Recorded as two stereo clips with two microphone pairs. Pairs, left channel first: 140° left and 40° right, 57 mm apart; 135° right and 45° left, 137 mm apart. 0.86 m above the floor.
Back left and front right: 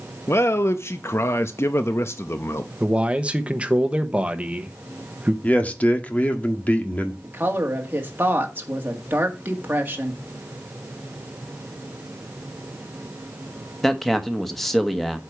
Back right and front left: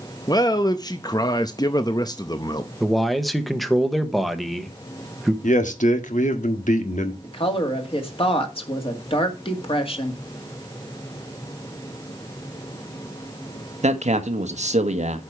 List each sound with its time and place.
0.3 s a man speaking: 170° left, 0.6 m
2.8 s a man speaking: 45° right, 1.0 m
5.4 s a man speaking: 155° right, 1.4 m
7.2 s a woman speaking: 90° right, 2.0 m
13.8 s a man speaking: 55° left, 1.4 m